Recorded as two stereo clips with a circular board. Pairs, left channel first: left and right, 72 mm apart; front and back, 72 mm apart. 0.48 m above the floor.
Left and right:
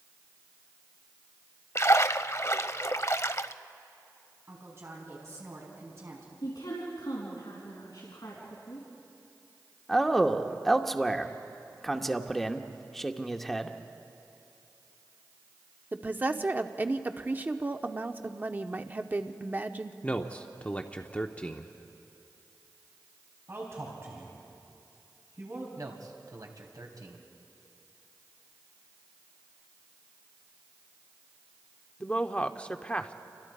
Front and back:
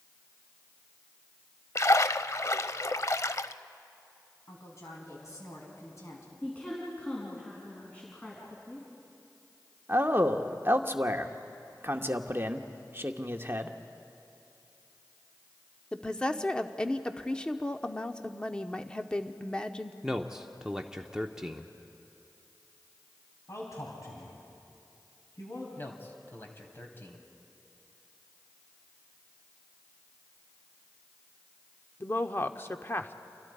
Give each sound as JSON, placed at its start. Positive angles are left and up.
{"t": 1.8, "sound": "a splash", "azimuth_deg": 45, "distance_m": 0.5}
{"t": 4.5, "sound": "a woman speaking", "azimuth_deg": -40, "distance_m": 5.0}
{"t": 6.4, "sound": "a woman speaking", "azimuth_deg": 70, "distance_m": 4.5}
{"t": 9.9, "sound": "a man speaking", "azimuth_deg": 175, "distance_m": 0.9}
{"t": 15.9, "sound": "a woman speaking", "azimuth_deg": -60, "distance_m": 0.8}
{"t": 20.0, "sound": "a man speaking", "azimuth_deg": 115, "distance_m": 0.8}
{"t": 23.5, "sound": "a man speaking", "azimuth_deg": -40, "distance_m": 4.0}
{"t": 25.8, "sound": "a man speaking", "azimuth_deg": -55, "distance_m": 2.5}
{"t": 32.0, "sound": "a woman speaking", "azimuth_deg": 30, "distance_m": 0.8}